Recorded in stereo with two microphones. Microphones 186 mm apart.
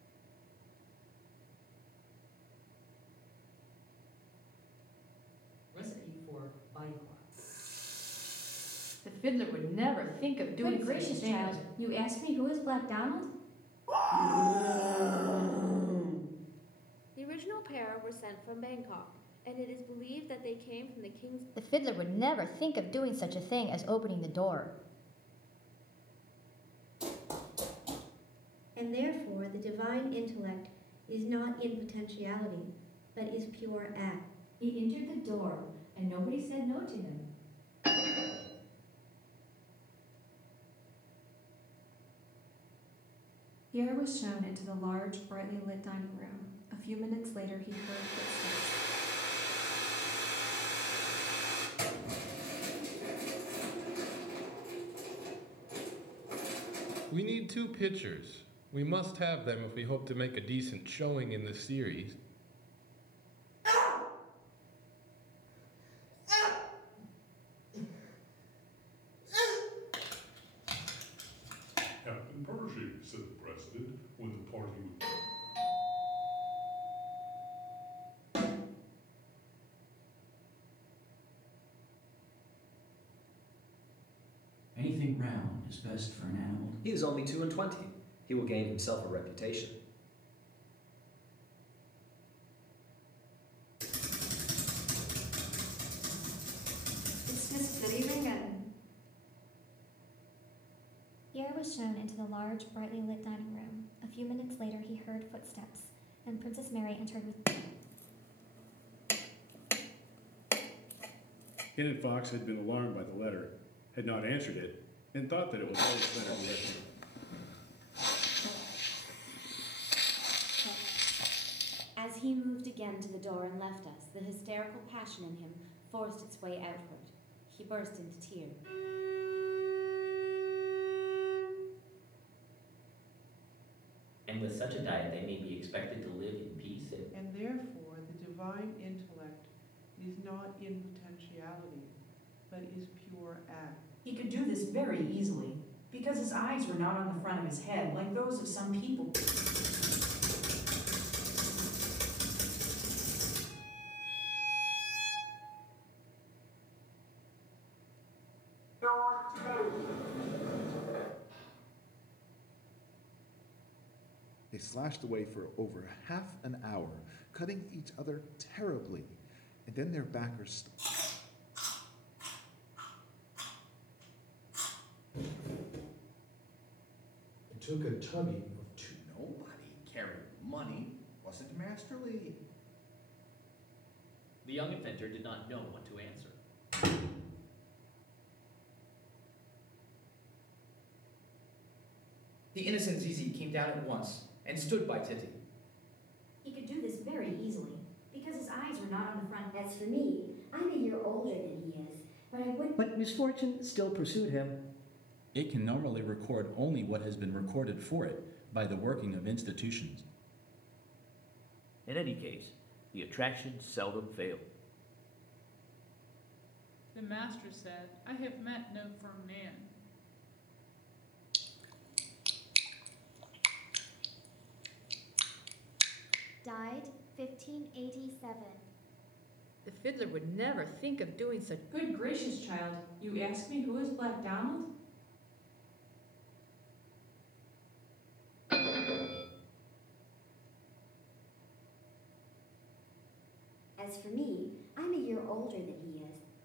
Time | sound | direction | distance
5.7 | a man speaking | 35° right (ahead or behind) | 5.5 m
7.3 | a running tap | 55° right (ahead or behind) | 1.3 m
9.1 | a woman speaking | 5° right (ahead or behind) | 2 m
10.6 | a woman speaking | 15° left (ahead or behind) | 2.5 m
13.9 | a scream | 10° right (ahead or behind) | 1.5 m
17.2 | a woman speaking | 50° left (ahead or behind) | 0.8 m
21.6 | a woman speaking | 20° left (ahead or behind) | 0.6 m
27.0 | running footsteps | 5° right (ahead or behind) | 1.8 m
28.8 | a woman speaking | 55° right (ahead or behind) | 1.3 m
34.6 | a woman speaking | 30° right (ahead or behind) | 4.5 m
37.8 | a bell | 10° right (ahead or behind) | 2.5 m
43.7 | a woman speaking | 10° right (ahead or behind) | 1.8 m
47.7 | a hair dryer | 70° left (ahead or behind) | 1.6 m
51.8 | keys jangling | 55° right (ahead or behind) | 5.5 m
57.1 | a man speaking | 70° right (ahead or behind) | 0.6 m
63.6 | a shout | 35° right (ahead or behind) | 5 m
69.9 | crumpling | 15° left (ahead or behind) | 1.8 m
72.0 | a man speaking | 40° right (ahead or behind) | 3.5 m
75.0 | a doorbell | 35° right (ahead or behind) | 4 m
78.3 | a snare drum | 35° right (ahead or behind) | 3.5 m
84.8 | a man speaking | 55° right (ahead or behind) | 4.5 m
86.8 | a man speaking | 55° left (ahead or behind) | 1.6 m
93.8 | typing on a keyboard | 45° right (ahead or behind) | 4.5 m
97.3 | a woman speaking | 55° left (ahead or behind) | 3 m
101.3 | a woman speaking | 35° left (ahead or behind) | 0.8 m
107.5 | chopping | 10° left (ahead or behind) | 0.7 m
111.8 | a man speaking | 70° left (ahead or behind) | 0.8 m
115.7 | breathing | 65° left (ahead or behind) | 0.6 m
122.0 | a woman speaking | 30° right (ahead or behind) | 1.0 m
128.6 | a violin | 35° right (ahead or behind) | 5 m
134.3 | a man speaking | 40° right (ahead or behind) | 3.5 m
137.1 | a woman speaking | 5° left (ahead or behind) | 1.9 m
144.1 | a woman speaking | 40° right (ahead or behind) | 3.5 m
149.1 | typing on a keyboard | 35° right (ahead or behind) | 3.5 m
153.5 | a violin | 25° right (ahead or behind) | 3 m
158.8 | a sliding door | 60° left (ahead or behind) | 2.0 m
161.3 | whispering | 40° right (ahead or behind) | 4 m
164.5 | a man speaking | 60° left (ahead or behind) | 0.5 m
170.8 | chewing | 15° right (ahead or behind) | 3.5 m
175.1 | crumpling | 55° left (ahead or behind) | 2.5 m
177.5 | a man speaking | 35° right (ahead or behind) | 5.5 m
179.0 | a man speaking | 70° left (ahead or behind) | 1.9 m
184.4 | a man speaking | 85° left | 1.7 m
186.7 | a door slam | 50° right (ahead or behind) | 4 m
192.6 | a man speaking | 50° right (ahead or behind) | 1.9 m
196.4 | a woman speaking | 35° right (ahead or behind) | 5 m
199.5 | a woman speaking | 45° right (ahead or behind) | 2 m
202.8 | a man speaking | 70° left (ahead or behind) | 0.6 m
205.3 | a man speaking | 70° right (ahead or behind) | 0.7 m
211.9 | a man speaking | 10° left (ahead or behind) | 0.8 m
216.9 | a woman speaking | 80° left | 1.2 m
221.3 | a splash | 30° right (ahead or behind) | 0.5 m
226.4 | a woman speaking | centre (ahead or behind) | 1.4 m
229.7 | a woman speaking | 80° right | 0.6 m
231.7 | a woman speaking | 30° right (ahead or behind) | 4.5 m
238.5 | a bell | 5° right (ahead or behind) | 1.6 m
243.8 | a woman speaking | 70° left (ahead or behind) | 3 m